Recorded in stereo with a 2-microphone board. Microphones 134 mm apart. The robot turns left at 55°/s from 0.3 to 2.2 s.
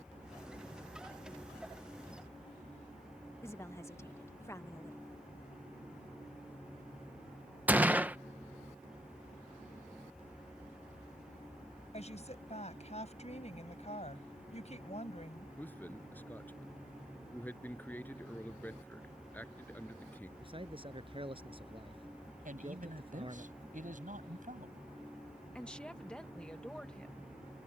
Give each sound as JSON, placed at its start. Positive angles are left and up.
{"t": 3.4, "sound": "a woman speaking", "side_deg": 20}
{"t": 7.7, "sound": "a gunshot", "side_deg": -10}
{"t": 11.9, "sound": "a woman speaking", "side_deg": 55}
{"t": 15.6, "sound": "a man speaking", "side_deg": 10}
{"t": 20.4, "sound": "a man speaking", "side_deg": -40}
{"t": 22.4, "sound": "a man speaking", "side_deg": -80}
{"t": 25.6, "sound": "a woman speaking", "side_deg": 5}